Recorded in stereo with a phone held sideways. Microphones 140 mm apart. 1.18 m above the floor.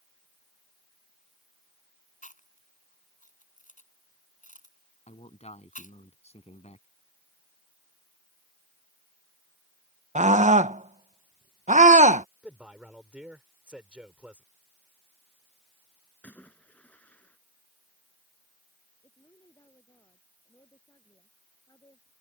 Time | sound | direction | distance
2.2 | chewing | 65° left (ahead or behind) | ?
5.1 | a man speaking | 50° left (ahead or behind) | ?
10.2 | a scream | 60° right (ahead or behind) | ?
12.4 | a man speaking | 10° right (ahead or behind) | ?
16.2 | a splash | 10° left (ahead or behind) | ?
19.0 | a woman speaking | 30° left (ahead or behind) | ?